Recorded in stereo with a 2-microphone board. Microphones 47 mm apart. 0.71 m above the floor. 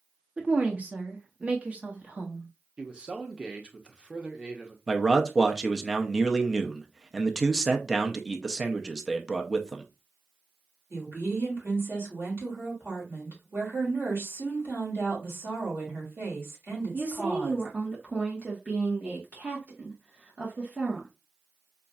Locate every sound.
0.4 s a woman speaking: 30° right (ahead or behind), 0.9 m
2.8 s a man speaking: 20° right (ahead or behind), 0.7 m
4.9 s a man speaking: 10° right (ahead or behind), 0.5 m
10.9 s a woman speaking: 60° right (ahead or behind), 2.0 m
16.9 s a woman speaking: 30° right (ahead or behind), 1.1 m